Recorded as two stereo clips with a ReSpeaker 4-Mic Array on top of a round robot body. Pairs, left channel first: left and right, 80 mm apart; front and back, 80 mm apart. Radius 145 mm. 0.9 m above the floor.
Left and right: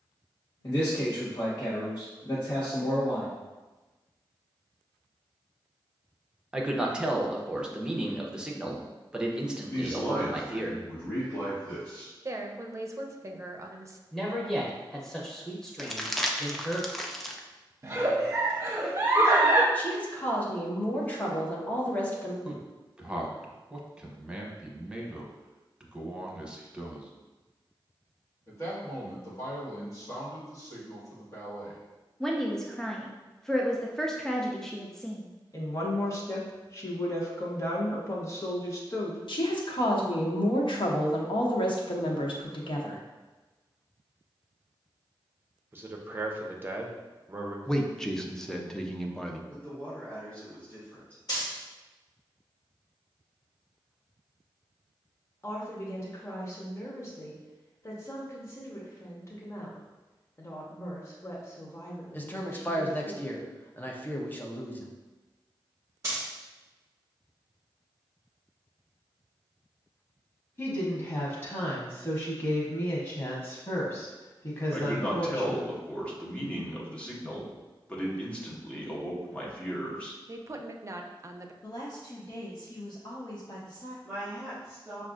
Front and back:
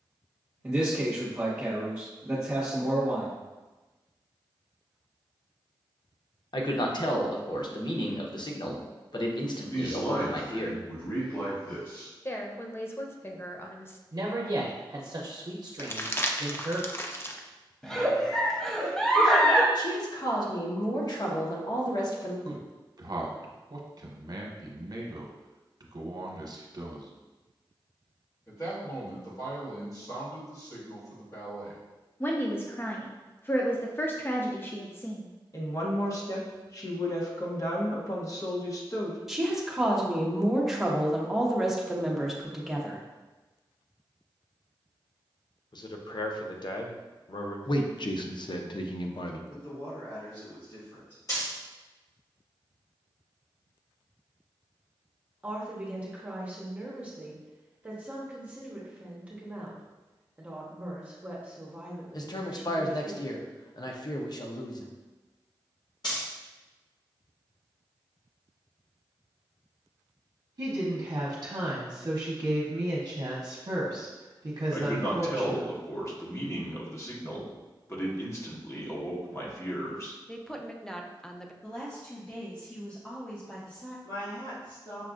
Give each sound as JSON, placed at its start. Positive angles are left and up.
{"t": 0.6, "sound": "a man speaking", "azimuth_deg": 110, "distance_m": 1.1}
{"t": 6.5, "sound": "a man speaking", "azimuth_deg": -10, "distance_m": 0.8}
{"t": 9.7, "sound": "a man speaking", "azimuth_deg": 25, "distance_m": 1.5}
{"t": 12.2, "sound": "a woman speaking", "azimuth_deg": -50, "distance_m": 0.7}
{"t": 14.1, "sound": "a man speaking", "azimuth_deg": 175, "distance_m": 0.8}
{"t": 15.8, "sound": "crumpling", "azimuth_deg": 5, "distance_m": 0.6}
{"t": 17.8, "sound": "a giggle", "azimuth_deg": -75, "distance_m": 0.9}
{"t": 19.8, "sound": "a woman speaking", "azimuth_deg": 20, "distance_m": 1.1}
{"t": 22.4, "sound": "a man speaking", "azimuth_deg": -165, "distance_m": 0.9}
{"t": 28.5, "sound": "a man speaking", "azimuth_deg": 45, "distance_m": 1.7}
{"t": 32.2, "sound": "a woman speaking", "azimuth_deg": 10, "distance_m": 0.6}
{"t": 35.5, "sound": "a woman speaking", "azimuth_deg": 45, "distance_m": 1.0}
{"t": 39.3, "sound": "a woman speaking", "azimuth_deg": 95, "distance_m": 0.8}
{"t": 45.7, "sound": "a man speaking", "azimuth_deg": -25, "distance_m": 0.6}
{"t": 47.7, "sound": "a man speaking", "azimuth_deg": 5, "distance_m": 0.6}
{"t": 49.5, "sound": "a man speaking", "azimuth_deg": 20, "distance_m": 1.8}
{"t": 51.3, "sound": "a dropped coin", "azimuth_deg": 50, "distance_m": 1.5}
{"t": 55.4, "sound": "a woman speaking", "azimuth_deg": 120, "distance_m": 1.0}
{"t": 62.1, "sound": "a man speaking", "azimuth_deg": 25, "distance_m": 0.7}
{"t": 66.0, "sound": "a dropped coin", "azimuth_deg": -35, "distance_m": 0.5}
{"t": 70.6, "sound": "a woman speaking", "azimuth_deg": 140, "distance_m": 0.9}
{"t": 74.7, "sound": "a man speaking", "azimuth_deg": 25, "distance_m": 1.1}
{"t": 80.3, "sound": "a woman speaking", "azimuth_deg": -80, "distance_m": 0.6}
{"t": 81.6, "sound": "a woman speaking", "azimuth_deg": 65, "distance_m": 0.8}
{"t": 84.0, "sound": "a woman speaking", "azimuth_deg": -20, "distance_m": 2.0}